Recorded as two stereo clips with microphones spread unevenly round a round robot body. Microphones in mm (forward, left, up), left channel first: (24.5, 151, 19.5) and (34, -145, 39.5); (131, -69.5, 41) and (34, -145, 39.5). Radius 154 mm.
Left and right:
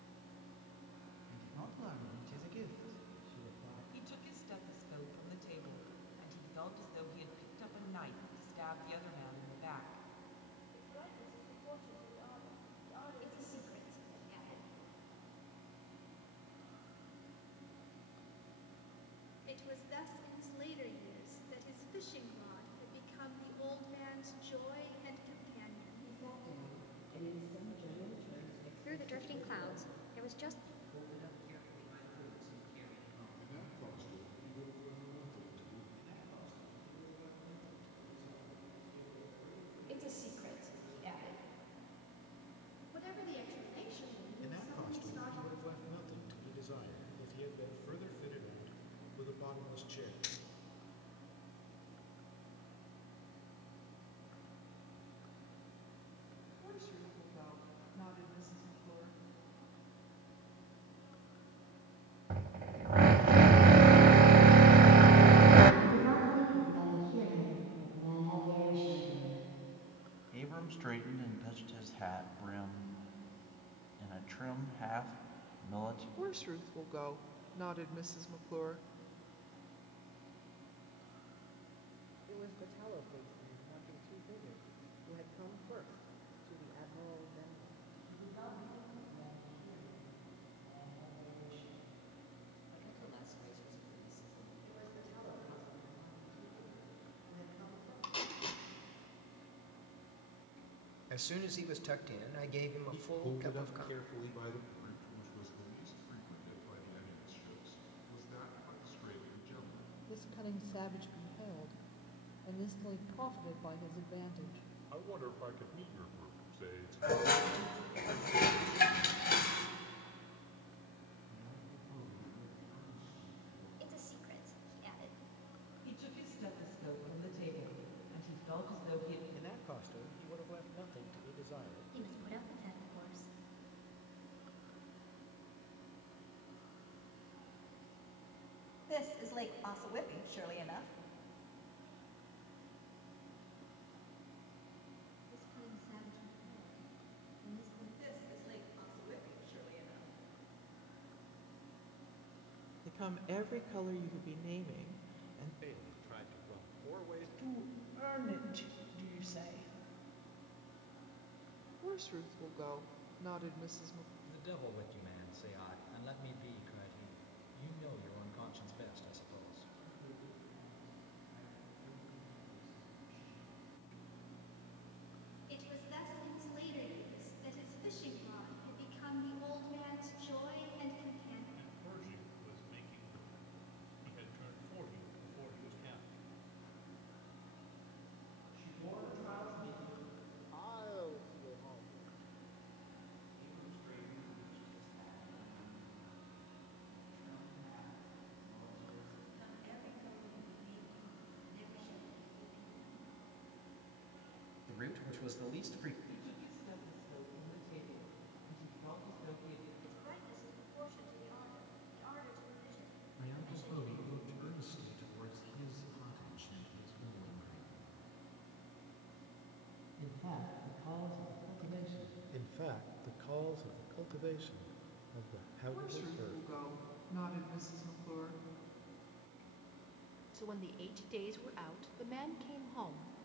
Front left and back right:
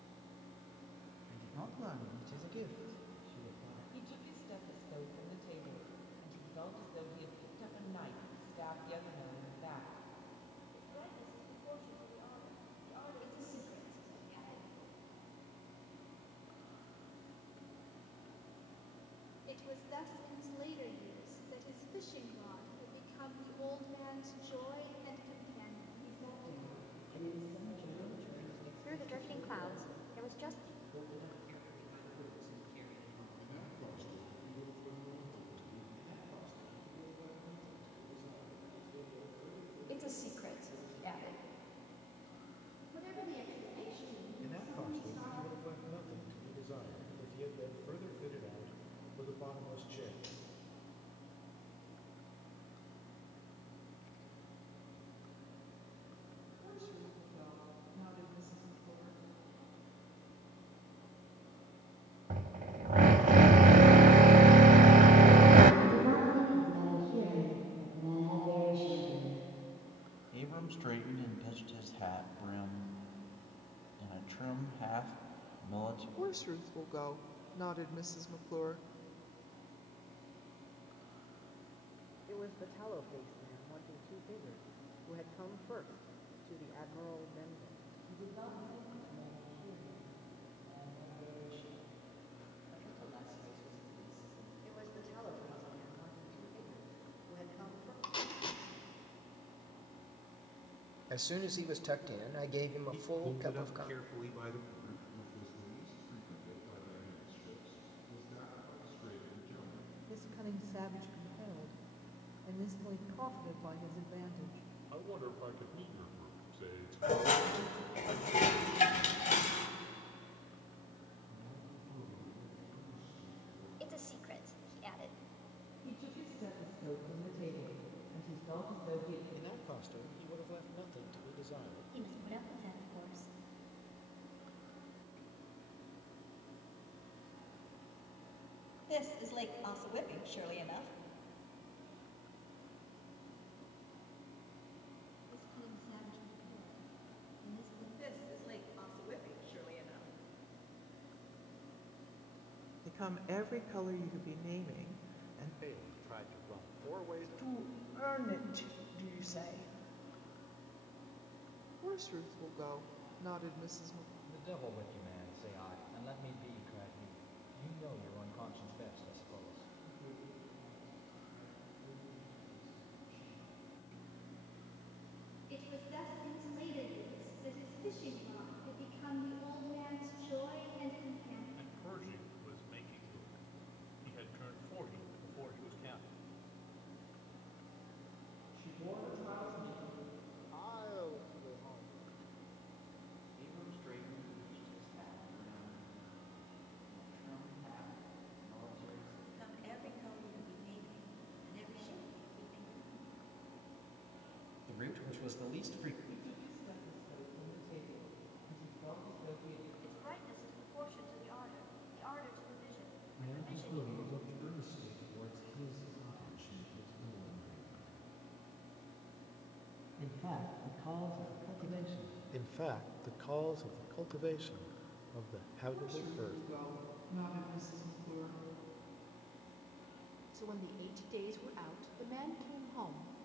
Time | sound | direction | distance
1.3 | a woman speaking | 70° right | 3 m
3.9 | a woman speaking | 90° left | 1.8 m
10.7 | a woman speaking | 20° left | 2.0 m
13.2 | a woman speaking | 50° left | 5 m
19.4 | a woman speaking | 85° left | 1.6 m
26.0 | a woman speaking | 20° left | 5 m
28.9 | a woman speaking | 105° left | 1.0 m
30.6 | a man speaking | 135° right | 8 m
33.4 | a man speaking | 25° left | 7 m
35.9 | a man speaking | 90° right | 9.5 m
39.9 | a woman speaking | 20° right | 3 m
42.9 | a woman speaking | 145° left | 5 m
44.4 | a man speaking | 110° left | 2 m
50.2 | a dropped coin | 105° left | 0.6 m
56.6 | a woman speaking | 175° left | 2.5 m
62.3 | a drill | 150° right | 0.9 m
65.8 | a woman speaking | 110° right | 5 m
70.3 | a man speaking | 5° left | 1.9 m
76.2 | a woman speaking | straight ahead | 0.9 m
82.3 | a man speaking | 35° right | 1.1 m
88.1 | a woman speaking | 95° right | 9 m
92.7 | a man speaking | 135° left | 4 m
94.6 | a man speaking | 45° right | 8 m
98.0 | tape being pulled | 35° left | 1.8 m
101.1 | a man speaking | 90° right | 1.3 m
102.9 | a man speaking | 145° left | 1.2 m
104.7 | a man speaking | 105° left | 4 m
110.1 | a woman speaking | 160° left | 1.1 m
114.9 | a man speaking | 165° right | 1.6 m
117.0 | dishes clattering | 35° left | 1.3 m
121.3 | a man speaking | 135° right | 4.5 m
123.8 | a woman speaking | 45° right | 2 m
125.8 | a woman speaking | 100° left | 5 m
129.3 | a man speaking | 15° left | 1.5 m
131.9 | a woman speaking | 140° right | 2.5 m
138.9 | a woman speaking | 10° left | 2.5 m
145.3 | a woman speaking | 10° right | 5 m
148.0 | a woman speaking | 40° right | 6 m
152.8 | a woman speaking | 135° right | 0.8 m
155.6 | a man speaking | 100° right | 1.3 m
157.4 | a woman speaking | 25° right | 2 m
161.8 | a woman speaking | 155° right | 0.9 m
164.3 | a man speaking | 115° left | 1.6 m
169.8 | a man speaking | 125° right | 7.5 m
175.5 | a woman speaking | 95° left | 5 m
181.6 | a man speaking | 30° right | 2.5 m
188.5 | a woman speaking | 95° right | 9 m
190.5 | a man speaking | 40° left | 0.9 m
193.4 | a man speaking | 65° right | 9 m
199.3 | a woman speaking | 50° right | 8.5 m
204.7 | a man speaking | 145° right | 1.9 m
206.1 | a woman speaking | 65° left | 3 m
209.8 | a woman speaking | 40° right | 3.5 m
213.2 | a man speaking | 90° left | 5 m
220.0 | a man speaking | 65° right | 2.5 m
222.3 | a man speaking | 50° right | 1.2 m
225.7 | a woman speaking | 175° left | 3.5 m
230.3 | a woman speaking | straight behind | 0.9 m